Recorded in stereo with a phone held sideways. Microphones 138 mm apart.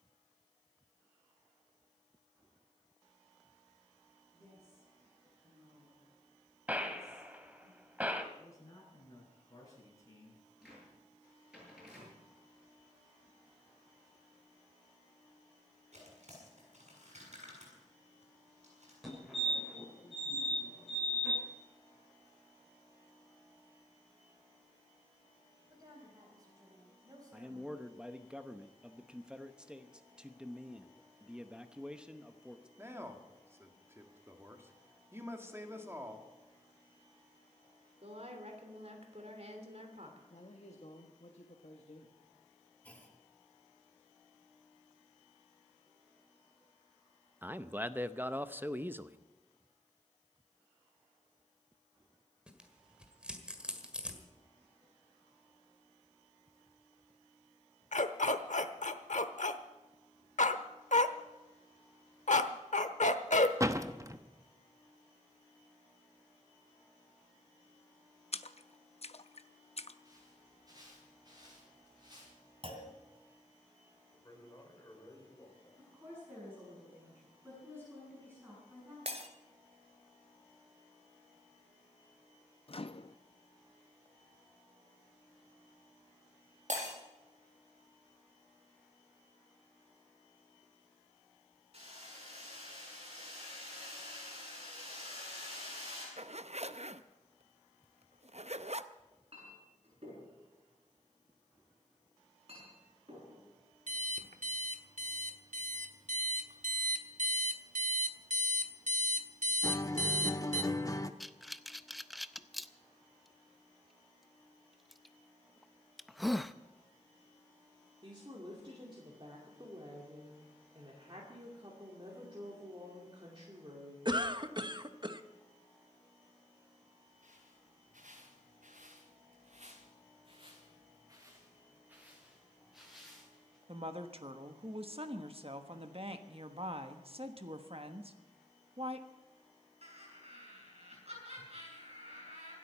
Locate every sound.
4.3 s a woman speaking: 55° right (ahead or behind), 6.5 m
6.7 s a gunshot: 10° right (ahead or behind), 1.3 m
8.3 s a man speaking: 25° left (ahead or behind), 8.5 m
10.6 s a cupboard door: 5° right (ahead or behind), 8.5 m
15.9 s tearing paper: 60° right (ahead or behind), 6.5 m
19.0 s a fire alarm: centre (ahead or behind), 6 m
25.7 s a woman speaking: 30° right (ahead or behind), 4.5 m
27.3 s a man speaking: 10° right (ahead or behind), 0.8 m
32.8 s a man speaking: 20° right (ahead or behind), 1.8 m
38.0 s a woman speaking: 55° right (ahead or behind), 3 m
40.3 s a man speaking: 55° left (ahead or behind), 1.4 m
42.8 s a clunk: 10° left (ahead or behind), 1.9 m
47.4 s a man speaking: 15° right (ahead or behind), 0.6 m
52.5 s tearing paper: 5° right (ahead or behind), 1.8 m
57.9 s a dog barking: 70° left (ahead or behind), 0.9 m
63.6 s a door slam: 25° right (ahead or behind), 0.7 m
68.3 s a splash: 55° left (ahead or behind), 0.6 m
70.0 s footsteps: 30° right (ahead or behind), 6 m; by 72.5 s 35° right (ahead or behind), 7.5 m
72.6 s a clunk: 45° right (ahead or behind), 2.5 m
74.1 s a man speaking: 25° left (ahead or behind), 4 m
75.8 s a woman speaking: 15° right (ahead or behind), 7 m
79.0 s breaking glass: 55° right (ahead or behind), 1.5 m
82.7 s a microwave: 45° left (ahead or behind), 0.5 m
86.7 s breaking glass: 65° right (ahead or behind), 5.5 m
91.7 s hammering: 50° right (ahead or behind), 7.5 m
96.2 s a zipper: 60° right (ahead or behind), 0.6 m
99.0 s a clink: 50° right (ahead or behind), 7.5 m
103.9 s an alarm clock: 80° right, 1.1 m
109.6 s a guitar: 25° left (ahead or behind), 0.7 m
111.2 s breathing: centre (ahead or behind), 0.5 m
118.0 s a woman speaking: 40° right (ahead or behind), 2.5 m
124.0 s a cough: 35° right (ahead or behind), 0.9 m
127.2 s footsteps: 70° right (ahead or behind), 4.5 m; by 133.6 s 5° left (ahead or behind), 5 m
133.7 s a woman speaking: 50° right (ahead or behind), 1.2 m
139.8 s laughter: 55° right (ahead or behind), 8.5 m